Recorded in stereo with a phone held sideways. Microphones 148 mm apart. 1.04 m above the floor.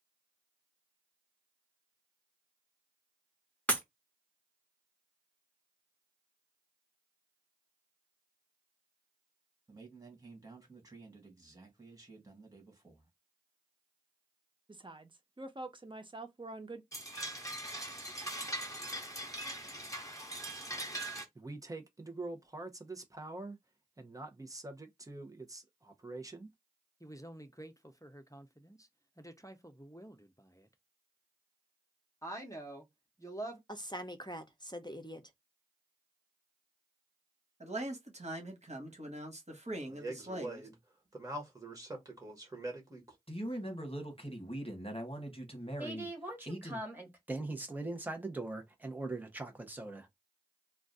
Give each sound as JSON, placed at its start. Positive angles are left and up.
{"t": 3.7, "sound": "breaking glass", "side_deg": 10, "distance_m": 0.7}
{"t": 9.7, "sound": "a man speaking", "side_deg": -25, "distance_m": 1.7}
{"t": 14.7, "sound": "a woman speaking", "side_deg": -35, "distance_m": 0.6}
{"t": 16.9, "sound": "a chime", "side_deg": 20, "distance_m": 0.9}
{"t": 21.4, "sound": "a man speaking", "side_deg": -25, "distance_m": 0.7}
{"t": 27.0, "sound": "a man speaking", "side_deg": 20, "distance_m": 0.5}
{"t": 32.2, "sound": "a woman speaking", "side_deg": 20, "distance_m": 0.9}
{"t": 33.7, "sound": "a woman speaking", "side_deg": 30, "distance_m": 0.6}
{"t": 37.6, "sound": "a man speaking", "side_deg": -50, "distance_m": 1.1}
{"t": 39.9, "sound": "a man speaking", "side_deg": -25, "distance_m": 1.4}
{"t": 43.3, "sound": "a man speaking", "side_deg": 40, "distance_m": 1.0}
{"t": 45.8, "sound": "a woman speaking", "side_deg": -15, "distance_m": 1.3}
{"t": 47.3, "sound": "a man speaking", "side_deg": -10, "distance_m": 0.8}